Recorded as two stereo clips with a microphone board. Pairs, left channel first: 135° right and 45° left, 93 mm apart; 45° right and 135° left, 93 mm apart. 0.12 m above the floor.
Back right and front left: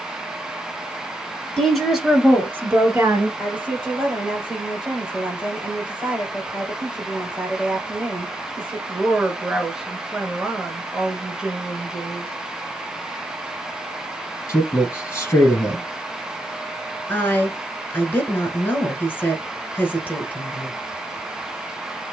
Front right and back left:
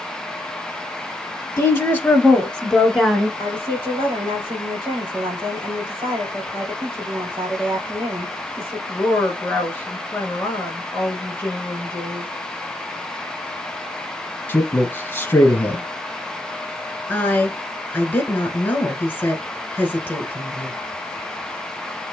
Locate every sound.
1.6 s a woman speaking: 55° right, 1.3 m; by 3.3 s 50° left, 1.5 m
3.4 s a woman speaking: 125° left, 2.5 m
8.9 s a woman speaking: 25° right, 1.2 m
14.5 s a man speaking: 95° right, 1.4 m
17.1 s a woman speaking: 90° right, 1.3 m